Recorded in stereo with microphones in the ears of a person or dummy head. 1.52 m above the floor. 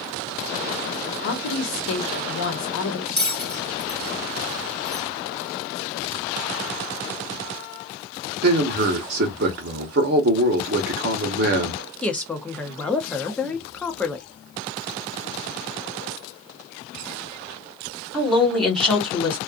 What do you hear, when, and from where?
1.2 s a woman speaking: 65° left (ahead or behind), 1.0 m
3.2 s a bell: 5° left (ahead or behind), 0.6 m
8.4 s a man speaking: 55° right (ahead or behind), 0.9 m
12.0 s a woman speaking: 5° left (ahead or behind), 0.6 m
18.1 s a woman speaking: centre (ahead or behind), 1.3 m